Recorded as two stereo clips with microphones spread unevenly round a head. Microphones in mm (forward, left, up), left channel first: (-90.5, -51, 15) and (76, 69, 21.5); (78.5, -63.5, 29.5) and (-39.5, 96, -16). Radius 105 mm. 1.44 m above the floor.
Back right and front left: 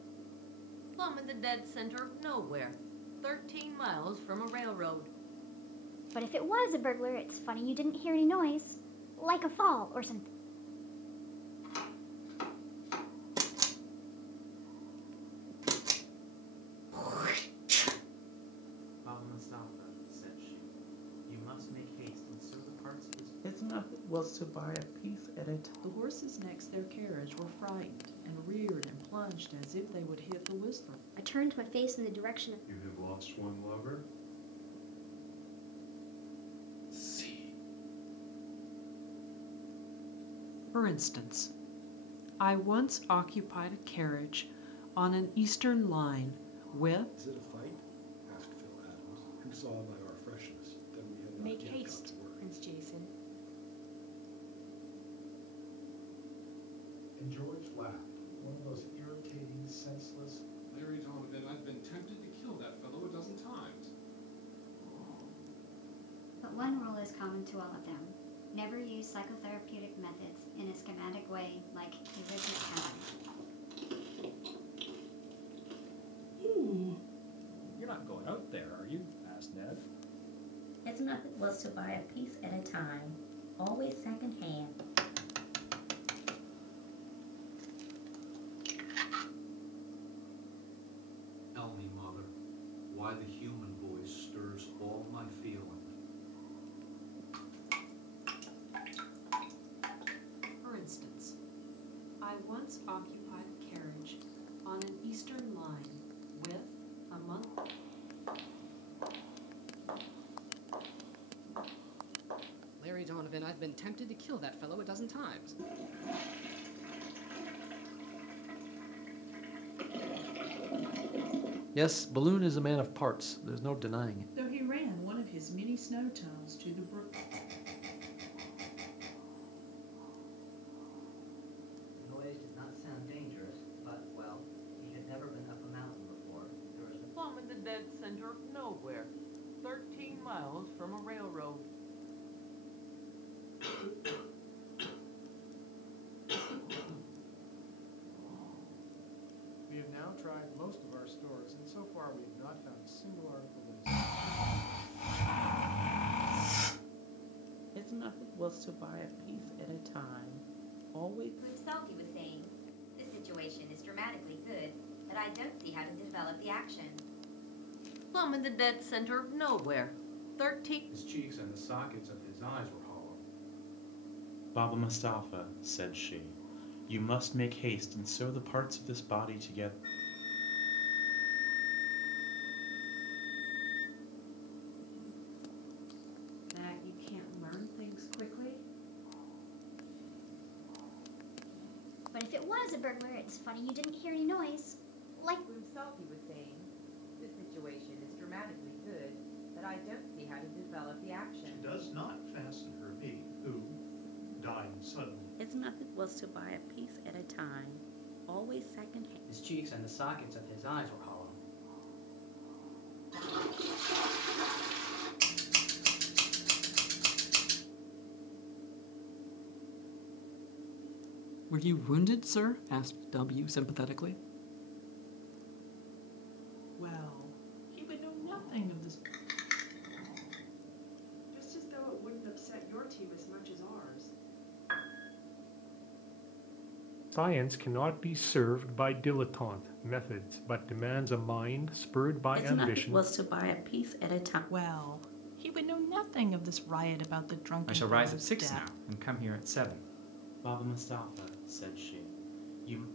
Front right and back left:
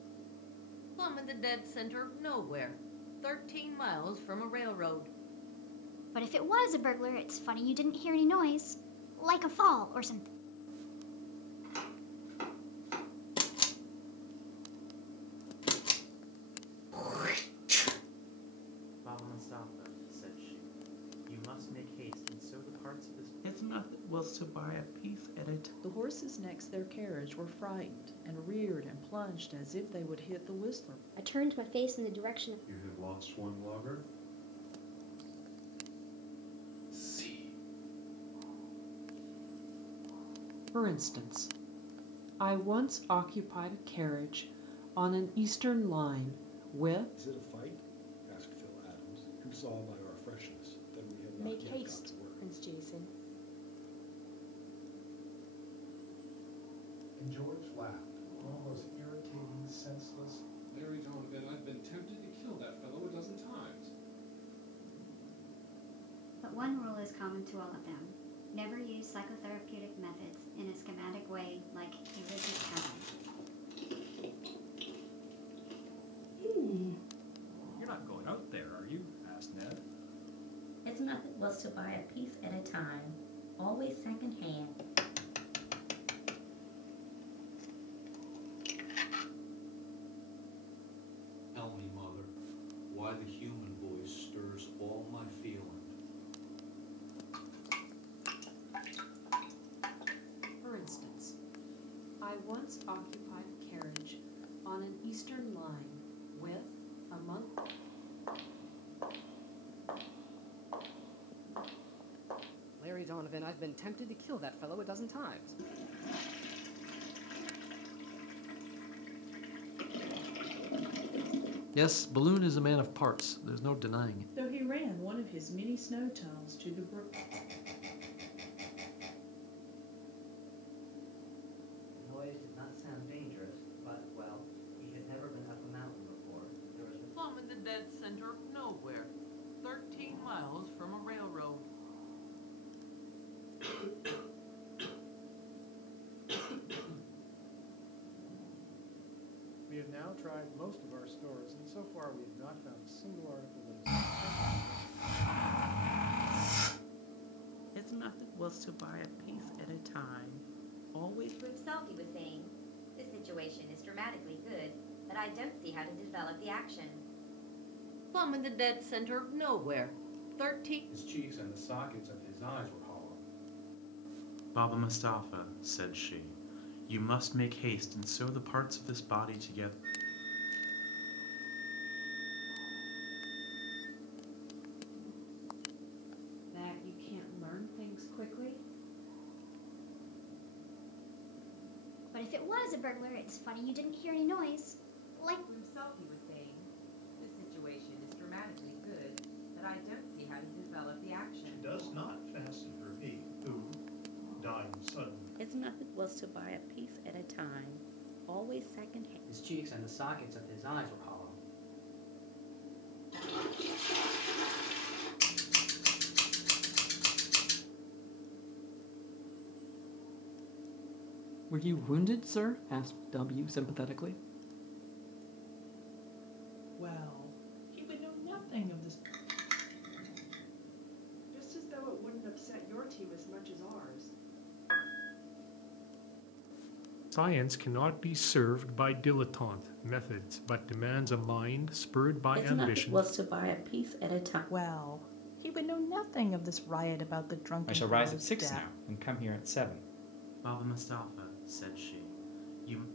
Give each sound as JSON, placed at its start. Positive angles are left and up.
{"t": 1.0, "sound": "a woman speaking", "azimuth_deg": -5, "distance_m": 0.9}
{"t": 6.2, "sound": "a woman speaking", "azimuth_deg": -60, "distance_m": 0.6}
{"t": 11.6, "sound": "chopping", "azimuth_deg": -150, "distance_m": 3.5}
{"t": 13.4, "sound": "a camera shutter", "azimuth_deg": -25, "distance_m": 0.9}
{"t": 16.9, "sound": "throat clearing", "azimuth_deg": 40, "distance_m": 3.5}
{"t": 19.1, "sound": "a man speaking", "azimuth_deg": 40, "distance_m": 1.6}
{"t": 23.4, "sound": "a woman speaking", "azimuth_deg": -70, "distance_m": 1.2}
{"t": 25.8, "sound": "a woman speaking", "azimuth_deg": 35, "distance_m": 1.0}
{"t": 31.2, "sound": "a woman speaking", "azimuth_deg": 60, "distance_m": 0.9}
{"t": 32.7, "sound": "a man speaking", "azimuth_deg": -135, "distance_m": 3.5}
{"t": 36.9, "sound": "whispering", "azimuth_deg": -135, "distance_m": 1.2}
{"t": 40.7, "sound": "a woman speaking", "azimuth_deg": -165, "distance_m": 0.8}
{"t": 47.2, "sound": "a man speaking", "azimuth_deg": 5, "distance_m": 1.7}
{"t": 51.4, "sound": "a woman speaking", "azimuth_deg": 15, "distance_m": 1.0}
{"t": 57.2, "sound": "a man speaking", "azimuth_deg": -130, "distance_m": 4.5}
{"t": 60.7, "sound": "a man speaking", "azimuth_deg": -170, "distance_m": 2.5}
{"t": 66.4, "sound": "a woman speaking", "azimuth_deg": -150, "distance_m": 1.3}
{"t": 72.0, "sound": "chewing", "azimuth_deg": 0, "distance_m": 3.0}
{"t": 77.8, "sound": "a man speaking", "azimuth_deg": -75, "distance_m": 1.2}
{"t": 80.8, "sound": "a woman speaking", "azimuth_deg": -100, "distance_m": 2.5}
{"t": 84.8, "sound": "a crack", "azimuth_deg": 5, "distance_m": 0.6}
{"t": 91.5, "sound": "a man speaking", "azimuth_deg": 5, "distance_m": 4.0}
{"t": 97.3, "sound": "dripping", "azimuth_deg": 15, "distance_m": 1.9}
{"t": 100.6, "sound": "a woman speaking", "azimuth_deg": 20, "distance_m": 2.0}
{"t": 107.6, "sound": "footsteps", "azimuth_deg": 40, "distance_m": 1.5}
{"t": 112.8, "sound": "a man speaking", "azimuth_deg": 60, "distance_m": 0.6}
{"t": 115.6, "sound": "a toilet flushing", "azimuth_deg": -45, "distance_m": 1.4}
{"t": 121.8, "sound": "a man speaking", "azimuth_deg": -55, "distance_m": 0.7}
{"t": 124.4, "sound": "a woman speaking", "azimuth_deg": 45, "distance_m": 3.0}
{"t": 127.1, "sound": "a squeak", "azimuth_deg": 0, "distance_m": 4.5}
{"t": 131.9, "sound": "a man speaking", "azimuth_deg": -155, "distance_m": 3.5}
{"t": 137.2, "sound": "a woman speaking", "azimuth_deg": -45, "distance_m": 1.1}
{"t": 143.6, "sound": "a cough", "azimuth_deg": -150, "distance_m": 3.5}
{"t": 149.7, "sound": "a man speaking", "azimuth_deg": -140, "distance_m": 1.3}
{"t": 153.9, "sound": "snoring", "azimuth_deg": -90, "distance_m": 2.5}
{"t": 157.8, "sound": "a woman speaking", "azimuth_deg": -35, "distance_m": 0.7}
{"t": 161.4, "sound": "a woman speaking", "azimuth_deg": -145, "distance_m": 2.5}
{"t": 168.1, "sound": "a woman speaking", "azimuth_deg": 180, "distance_m": 0.8}
{"t": 170.9, "sound": "a man speaking", "azimuth_deg": 5, "distance_m": 3.0}
{"t": 174.6, "sound": "a man speaking", "azimuth_deg": -85, "distance_m": 0.9}
{"t": 179.8, "sound": "a flute", "azimuth_deg": -135, "distance_m": 2.0}
{"t": 186.5, "sound": "a woman speaking", "azimuth_deg": -120, "distance_m": 1.3}
{"t": 192.1, "sound": "a woman speaking", "azimuth_deg": -100, "distance_m": 1.3}
{"t": 195.5, "sound": "a woman speaking", "azimuth_deg": -55, "distance_m": 1.2}
{"t": 201.4, "sound": "a man speaking", "azimuth_deg": -115, "distance_m": 3.0}
{"t": 205.4, "sound": "a woman speaking", "azimuth_deg": 75, "distance_m": 0.7}
{"t": 209.3, "sound": "a man speaking", "azimuth_deg": -155, "distance_m": 1.5}
{"t": 213.1, "sound": "a toilet flushing", "azimuth_deg": 5, "distance_m": 4.0}
{"t": 215.2, "sound": "scissors", "azimuth_deg": -15, "distance_m": 2.5}
{"t": 221.5, "sound": "a man speaking", "azimuth_deg": -140, "distance_m": 0.5}
{"t": 226.8, "sound": "a woman speaking", "azimuth_deg": -120, "distance_m": 1.9}
{"t": 229.1, "sound": "a rattle", "azimuth_deg": -165, "distance_m": 1.4}
{"t": 231.3, "sound": "a woman speaking", "azimuth_deg": -145, "distance_m": 3.0}
{"t": 234.7, "sound": "a piano", "azimuth_deg": 20, "distance_m": 1.8}
{"t": 237.1, "sound": "a man speaking", "azimuth_deg": -65, "distance_m": 0.6}
{"t": 242.3, "sound": "a woman speaking", "azimuth_deg": -160, "distance_m": 1.2}
{"t": 244.5, "sound": "a woman speaking", "azimuth_deg": 20, "distance_m": 0.6}
{"t": 247.7, "sound": "a man speaking", "azimuth_deg": 5, "distance_m": 1.0}
{"t": 250.4, "sound": "a man speaking", "azimuth_deg": -85, "distance_m": 1.0}